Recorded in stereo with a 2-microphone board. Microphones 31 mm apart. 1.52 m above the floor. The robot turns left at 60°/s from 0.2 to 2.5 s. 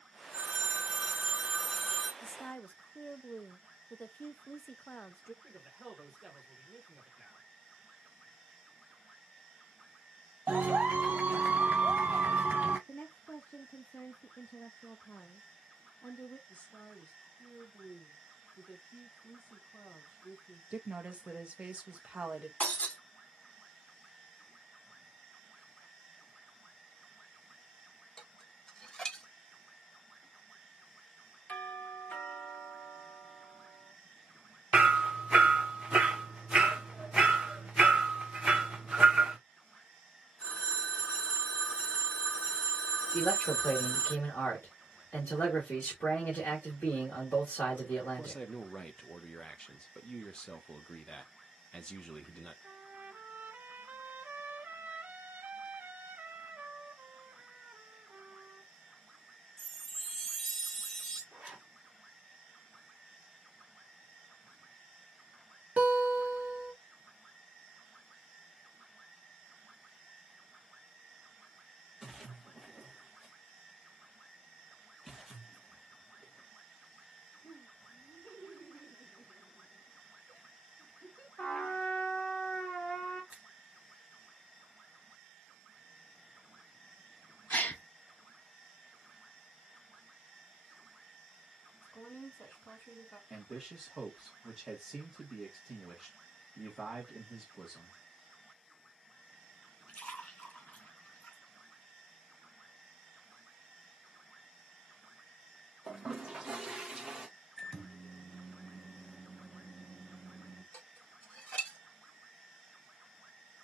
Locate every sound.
0.3 s a phone ringing: 80° right, 0.6 m; by 2.1 s 175° left, 0.6 m
2.2 s a woman speaking: 50° left (ahead or behind), 0.5 m; by 5.3 s 55° left (ahead or behind), 0.5 m
5.4 s a man speaking: 5° left (ahead or behind), 1.6 m
10.5 s a clap: 70° right (ahead or behind), 1.4 m
12.9 s a woman speaking: 70° left (ahead or behind), 0.6 m
16.5 s a woman speaking: 45° left (ahead or behind), 1.1 m
20.7 s a woman speaking: 40° right (ahead or behind), 0.8 m
22.6 s breaking glass: 60° left (ahead or behind), 2 m
28.2 s dishes clattering: 25° left (ahead or behind), 0.5 m
31.5 s a doorbell: 70° left (ahead or behind), 1.4 m
34.7 s hammering: 35° right (ahead or behind), 0.6 m
40.4 s a phone ringing: 75° left (ahead or behind), 2.5 m
43.1 s a man speaking: 80° left, 2 m
48.2 s a man speaking: 30° left (ahead or behind), 0.6 m
52.6 s a trumpet: 75° right (ahead or behind), 0.7 m
59.6 s a chime: 10° left (ahead or behind), 1.0 m
61.3 s a zipper: 45° right (ahead or behind), 1.3 m
65.8 s a guitar: 45° right (ahead or behind), 1.1 m
72.0 s a splash: centre (ahead or behind), 1.4 m
77.4 s laughter: 60° left (ahead or behind), 2.5 m
81.4 s a trumpet: 45° left (ahead or behind), 1.0 m
83.3 s a finger snap: 45° right (ahead or behind), 0.8 m
87.5 s a gasp: 65° left (ahead or behind), 0.5 m
91.8 s a woman speaking: 65° left (ahead or behind), 2.5 m
93.3 s a man speaking: 5° right (ahead or behind), 1.4 m
99.9 s a splash: 65° left (ahead or behind), 0.9 m
105.9 s a toilet flushing: 30° right (ahead or behind), 0.8 m
107.6 s a microwave: 20° left (ahead or behind), 0.6 m
110.7 s dishes clattering: 60° left (ahead or behind), 1.5 m